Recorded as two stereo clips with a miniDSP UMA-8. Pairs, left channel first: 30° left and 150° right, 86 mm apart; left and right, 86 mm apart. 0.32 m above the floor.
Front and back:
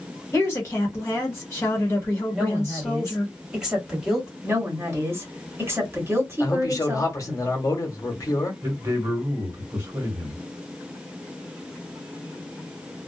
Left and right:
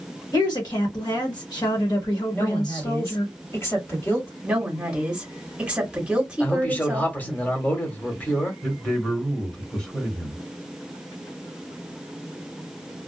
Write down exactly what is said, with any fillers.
Here's a cap, lads, shouted every Hogbrand soldier. Except the guilt. No one, that is. Except the guilty. I hope you showed Hopperson that our motives were pure. They were ruled to persuade him.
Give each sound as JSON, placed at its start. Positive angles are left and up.
{"t": 0.3, "sound": "a woman speaking", "azimuth_deg": 80, "distance_m": 1.4}
{"t": 2.3, "sound": "a woman speaking", "azimuth_deg": 130, "distance_m": 1.8}
{"t": 4.4, "sound": "a woman speaking", "azimuth_deg": -155, "distance_m": 1.5}
{"t": 6.4, "sound": "a man speaking", "azimuth_deg": 30, "distance_m": 1.2}
{"t": 8.6, "sound": "a man speaking", "azimuth_deg": 160, "distance_m": 1.5}